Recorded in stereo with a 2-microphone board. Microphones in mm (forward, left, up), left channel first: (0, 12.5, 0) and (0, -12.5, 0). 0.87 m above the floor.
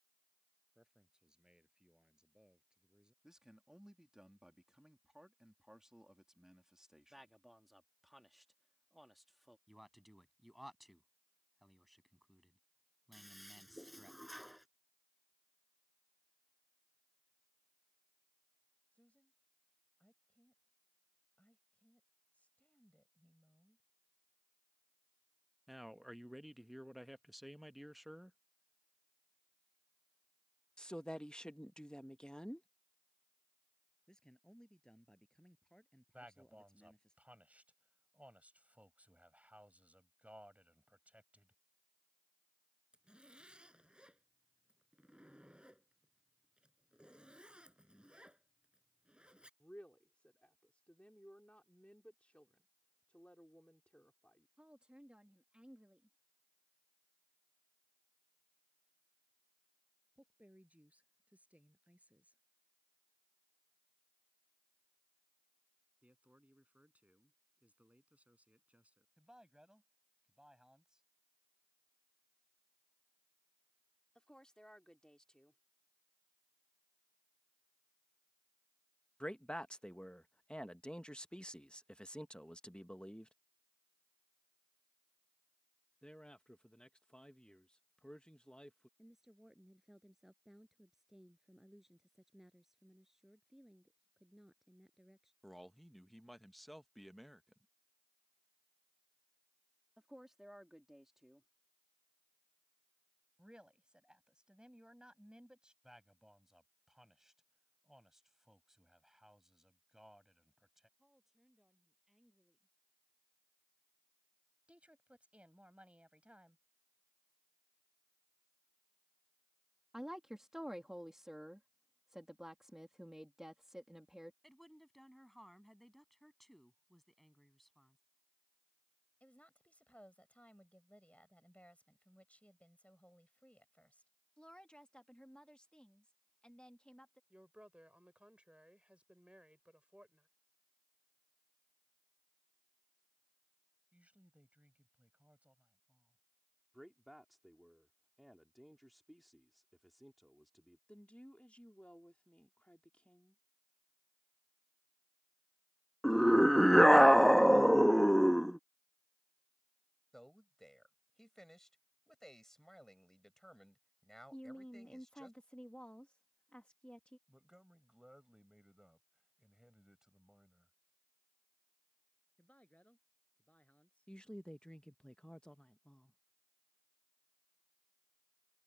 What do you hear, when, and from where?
0.8 s a man speaking: 35° right (ahead or behind)
3.2 s a man speaking: 25° right (ahead or behind)
7.1 s a man speaking: centre (ahead or behind)
9.7 s a man speaking: centre (ahead or behind)
13.1 s a toilet flushing: centre (ahead or behind)
18.9 s a woman speaking: 75° left (ahead or behind)
25.7 s a man speaking: 5° right (ahead or behind)
30.8 s a woman speaking: 35° left (ahead or behind)
34.1 s a man speaking: 30° left (ahead or behind)
36.1 s a man speaking: 80° right
42.9 s a zipper: 40° right (ahead or behind)
49.6 s a woman speaking: 70° left (ahead or behind)
54.6 s a woman speaking: 50° right (ahead or behind)
60.1 s a woman speaking: 90° right
66.0 s a man speaking: 80° right
69.2 s a man speaking: 25° right (ahead or behind)
74.2 s a woman speaking: 30° left (ahead or behind)
79.2 s a man speaking: 40° left (ahead or behind)
86.0 s a man speaking: 40° left (ahead or behind)
89.0 s a woman speaking: 15° right (ahead or behind)
95.4 s a man speaking: centre (ahead or behind)
100.0 s a woman speaking: 15° right (ahead or behind)
103.4 s a woman speaking: 35° right (ahead or behind)
105.8 s a man speaking: 15° right (ahead or behind)
111.0 s a woman speaking: 15° right (ahead or behind)
114.7 s a woman speaking: 60° right (ahead or behind)
119.9 s a woman speaking: 20° right (ahead or behind)
124.4 s a woman speaking: 5° left (ahead or behind)
129.2 s a woman speaking: 75° left (ahead or behind)
134.4 s a woman speaking: 40° left (ahead or behind)
137.3 s a woman speaking: 55° right (ahead or behind)
143.9 s a woman speaking: 80° right
146.7 s a man speaking: centre (ahead or behind)
150.9 s a woman speaking: 60° left (ahead or behind)
156.0 s a scream: 10° left (ahead or behind)
160.1 s a man speaking: 20° left (ahead or behind)
164.3 s a woman speaking: 55° left (ahead or behind)
167.3 s a man speaking: 25° right (ahead or behind)
172.4 s a man speaking: 85° left
174.1 s a woman speaking: 40° left (ahead or behind)